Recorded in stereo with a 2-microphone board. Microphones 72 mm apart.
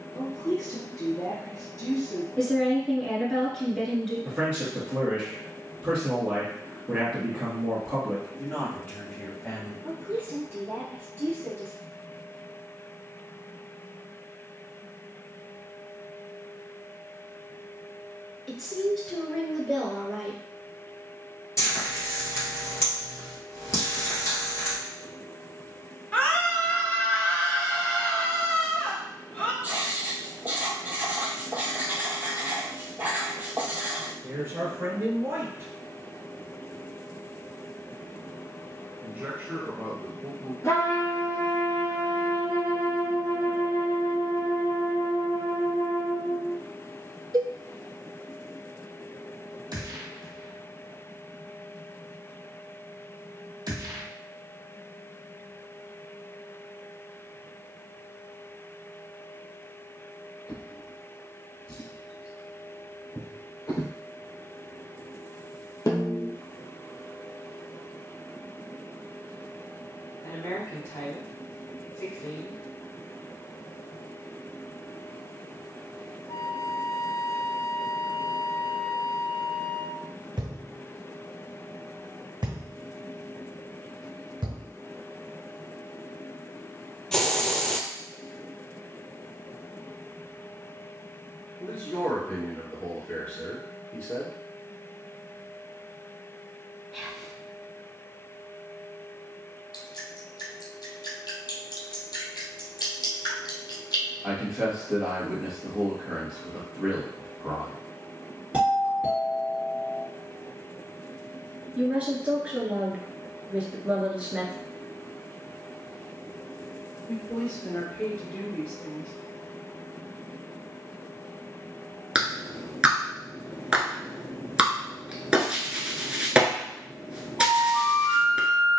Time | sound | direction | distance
0.1 | a woman speaking | 55° left (ahead or behind) | 2.0 m
2.4 | a woman speaking | 10° left (ahead or behind) | 1.2 m
4.2 | a man speaking | 15° right (ahead or behind) | 1.6 m
8.4 | a man speaking | 25° left (ahead or behind) | 1.6 m
9.8 | a woman speaking | 35° right (ahead or behind) | 1.6 m
18.5 | a woman speaking | 5° left (ahead or behind) | 1.1 m
21.6 | frying | 45° left (ahead or behind) | 2.0 m
26.1 | a scream | 25° left (ahead or behind) | 1.2 m
29.6 | writing | 25° right (ahead or behind) | 1.0 m
34.2 | a man speaking | 40° right (ahead or behind) | 1.7 m
39.0 | a man speaking | 25° right (ahead or behind) | 1.2 m
40.6 | a trumpet | 40° left (ahead or behind) | 0.7 m
47.3 | a cowbell | 60° right (ahead or behind) | 0.6 m
49.7 | a gunshot | 70° right (ahead or behind) | 0.8 m
60.5 | a drawer | 60° left (ahead or behind) | 1.3 m
65.9 | a snare drum | 50° left (ahead or behind) | 0.9 m
70.2 | a woman speaking | 35° left (ahead or behind) | 2.0 m
76.3 | a flute | 50° left (ahead or behind) | 0.5 m
80.4 | a thud | 80° right | 1.3 m
87.1 | a hiss | 10° left (ahead or behind) | 0.5 m
91.6 | a man speaking | 30° left (ahead or behind) | 1.6 m
96.9 | whispering | centre (ahead or behind) | 1.6 m
99.7 | dripping | 70° left (ahead or behind) | 0.9 m
104.2 | a man speaking | 5° right (ahead or behind) | 1.8 m
108.5 | a doorbell | 20° right (ahead or behind) | 1.7 m
111.8 | a woman speaking | 20° right (ahead or behind) | 1.1 m
117.1 | a woman speaking | 30° left (ahead or behind) | 1.6 m
122.2 | a clap | 15° right (ahead or behind) | 0.9 m
127.4 | a flute | 10° left (ahead or behind) | 1.0 m